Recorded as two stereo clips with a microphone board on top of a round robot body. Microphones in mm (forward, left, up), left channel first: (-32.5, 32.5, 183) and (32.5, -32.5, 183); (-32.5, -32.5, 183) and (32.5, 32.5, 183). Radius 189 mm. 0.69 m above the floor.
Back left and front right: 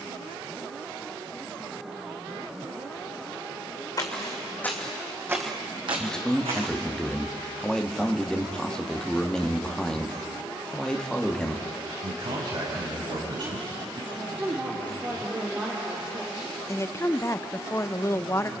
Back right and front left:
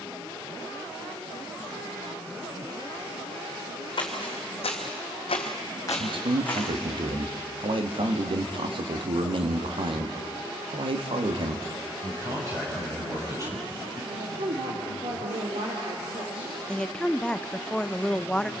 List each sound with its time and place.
4.0 s footsteps: 175° right, 2.5 m; by 6.7 s 60° right, 2.5 m
6.0 s a man speaking: 55° left, 1.8 m
12.0 s a man speaking: 10° right, 8 m
14.1 s a woman speaking: 25° left, 3 m
16.7 s a woman speaking: 155° left, 1.0 m